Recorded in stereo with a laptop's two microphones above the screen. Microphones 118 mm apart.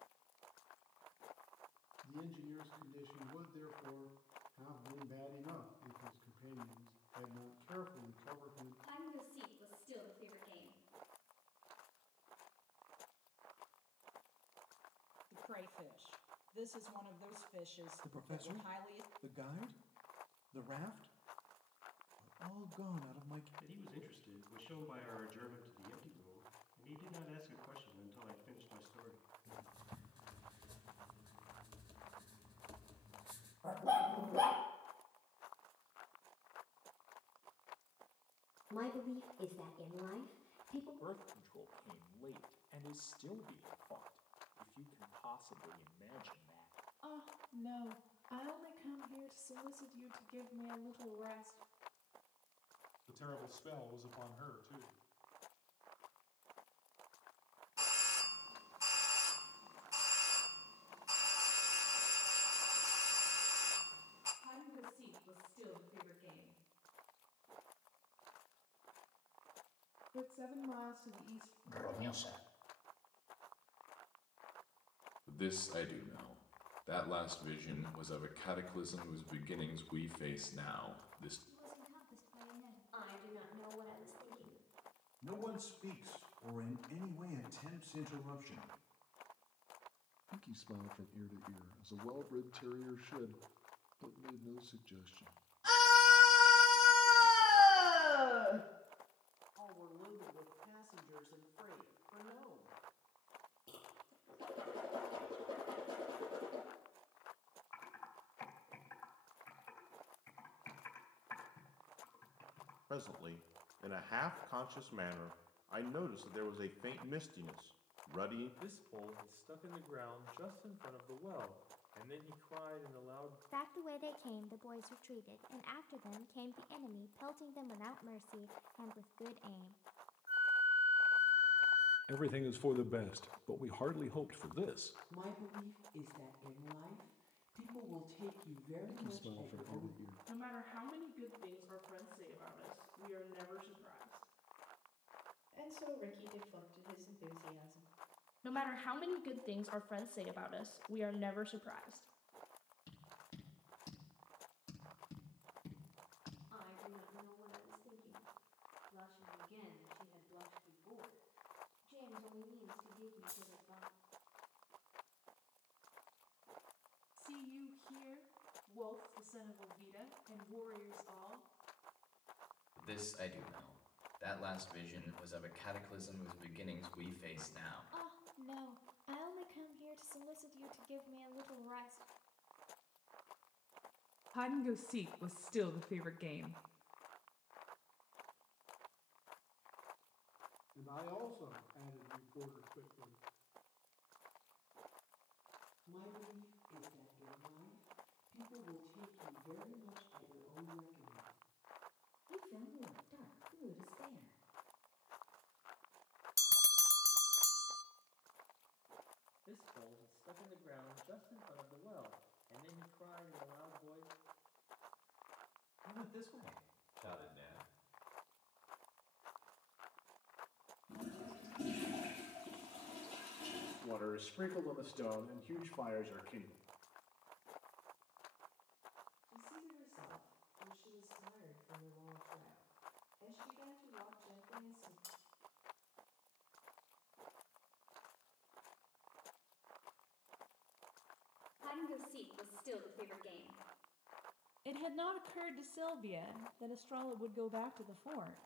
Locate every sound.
2.0 s a man speaking: 45° right (ahead or behind), 4 m
8.8 s a woman speaking: 60° right (ahead or behind), 10 m
15.3 s a woman speaking: 65° right (ahead or behind), 1.0 m
18.0 s a man speaking: 55° right (ahead or behind), 1.0 m
23.6 s a man speaking: 5° right (ahead or behind), 9.5 m
29.4 s writing: 45° right (ahead or behind), 2 m
33.6 s a dog barking: 30° right (ahead or behind), 7.5 m
38.7 s a woman speaking: 20° right (ahead or behind), 7.5 m
41.0 s a man speaking: 45° left (ahead or behind), 1.3 m
47.0 s a woman speaking: 25° right (ahead or behind), 2 m
53.1 s a man speaking: 40° left (ahead or behind), 2.5 m
57.8 s a doorbell: 30° right (ahead or behind), 1.0 m
64.4 s a woman speaking: 75° right (ahead or behind), 9 m
70.1 s a woman speaking: 50° right (ahead or behind), 1.5 m
71.7 s a man speaking: 25° left (ahead or behind), 2.5 m
75.3 s a man speaking: 45° left (ahead or behind), 1.2 m
81.5 s a woman speaking: 25° right (ahead or behind), 7 m
82.9 s a woman speaking: 50° right (ahead or behind), 4.5 m
85.2 s a man speaking: 25° right (ahead or behind), 2.5 m
90.3 s a man speaking: 10° right (ahead or behind), 1.1 m
95.6 s a scream: 35° right (ahead or behind), 1.6 m
99.6 s a woman speaking: 55° right (ahead or behind), 4 m
103.7 s a whoosh: 45° right (ahead or behind), 4.5 m
107.7 s typing on a keyboard: 20° left (ahead or behind), 3 m
112.9 s a man speaking: 35° right (ahead or behind), 0.7 m
118.6 s a man speaking: 20° right (ahead or behind), 1.7 m
123.5 s a woman speaking: 20° left (ahead or behind), 0.5 m
130.3 s a flute: 55° right (ahead or behind), 0.9 m
132.1 s a man speaking: 20° left (ahead or behind), 0.5 m
135.1 s a woman speaking: 25° right (ahead or behind), 7 m
138.9 s a man speaking: 65° left (ahead or behind), 0.9 m
140.3 s a woman speaking: 20° right (ahead or behind), 8 m
145.5 s a woman speaking: 80° right, 4 m
148.4 s a woman speaking: 10° left (ahead or behind), 1.0 m
152.9 s tapping: 30° left (ahead or behind), 2.0 m
156.5 s a woman speaking: 70° right (ahead or behind), 7.5 m
163.3 s a dropped coin: 30° right (ahead or behind), 4 m
167.2 s a woman speaking: 15° right (ahead or behind), 7.5 m
172.8 s a man speaking: 5° left (ahead or behind), 3 m
177.9 s a woman speaking: 70° right (ahead or behind), 1.5 m
184.3 s a woman speaking: 5° right (ahead or behind), 0.5 m
190.8 s a man speaking: 40° left (ahead or behind), 2.5 m
195.9 s a woman speaking: 80° right, 7.5 m
202.3 s a woman speaking: 40° right (ahead or behind), 4 m
206.4 s a bell: 30° right (ahead or behind), 0.5 m
209.5 s a man speaking: 15° right (ahead or behind), 2 m
215.8 s a man speaking: 35° right (ahead or behind), 4 m
220.9 s a toilet flushing: 70° right (ahead or behind), 7.5 m
223.8 s a man speaking: 20° left (ahead or behind), 1.4 m
229.3 s a woman speaking: 80° right, 3.5 m
235.0 s cutlery clinking: 20° right (ahead or behind), 1.6 m
241.6 s a woman speaking: 10° left (ahead or behind), 3 m
244.7 s a woman speaking: 60° right (ahead or behind), 0.7 m